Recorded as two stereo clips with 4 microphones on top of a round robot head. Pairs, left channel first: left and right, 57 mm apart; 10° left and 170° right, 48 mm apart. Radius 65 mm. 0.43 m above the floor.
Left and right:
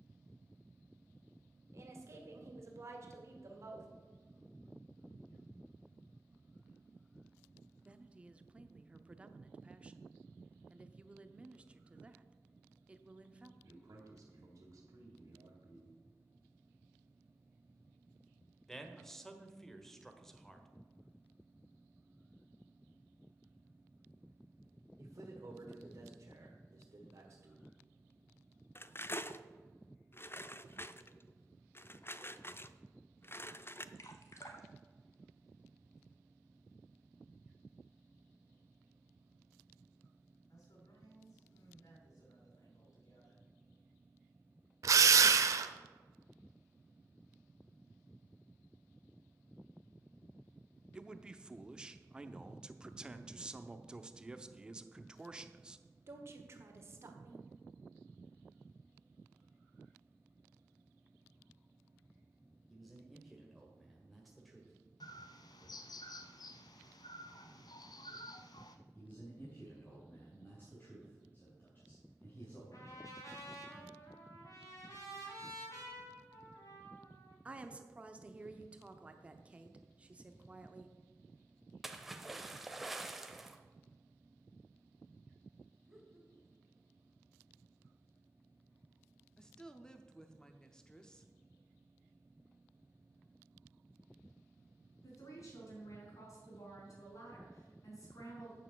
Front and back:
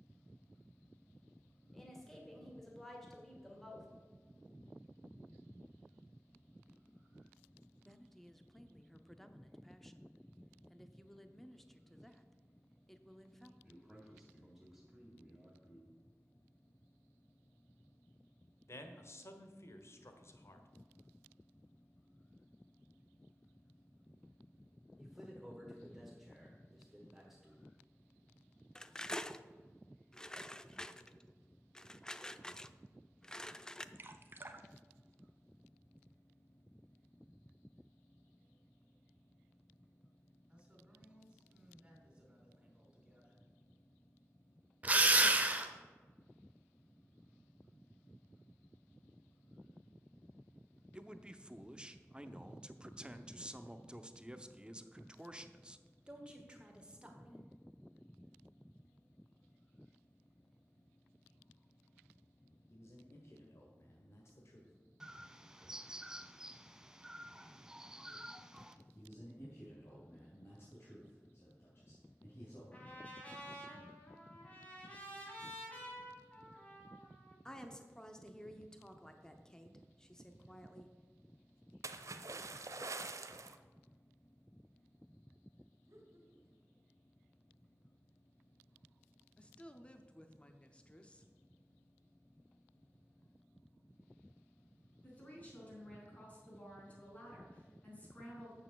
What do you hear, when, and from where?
1.7 s a woman speaking: 75° right, 2.5 m
7.8 s a woman speaking: 70° right, 0.8 m
13.6 s a man speaking: 90° right, 2 m
18.7 s a man speaking: 5° left, 1.4 m
25.0 s a man speaking: 90° right, 1.5 m
28.8 s cutlery clinking: 80° left, 0.5 m
34.0 s dripping: 140° left, 0.6 m
40.5 s a man speaking: 115° left, 4 m
44.8 s a drill: 115° right, 0.8 m
50.9 s a man speaking: 140° right, 0.8 m
56.1 s a woman speaking: 110° right, 1.7 m
62.7 s a man speaking: straight ahead, 1.6 m
65.0 s a bird: 110° left, 0.5 m
69.0 s a man speaking: 40° left, 3.5 m
72.7 s a trumpet: 70° left, 3 m
77.5 s a woman speaking: 55° right, 0.8 m
81.8 s a splash: straight behind, 0.7 m
85.8 s laughter: straight behind, 2 m
89.4 s a woman speaking: 30° left, 0.8 m
95.0 s a woman speaking: 65° left, 4.5 m